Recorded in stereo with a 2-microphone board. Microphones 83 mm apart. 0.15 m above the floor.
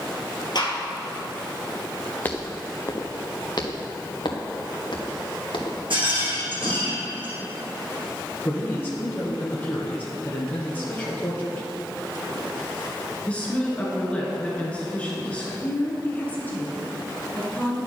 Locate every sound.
0.6 s a gunshot: 60° left (ahead or behind), 1.4 m
2.2 s footsteps: 20° left (ahead or behind), 0.8 m; by 5.8 s 80° left, 2 m
5.9 s a rattle: 80° right, 2.5 m
8.4 s a man speaking: 25° left (ahead or behind), 1.2 m
13.3 s a woman speaking: 15° left (ahead or behind), 1.8 m
15.6 s a woman speaking: 20° left (ahead or behind), 1.5 m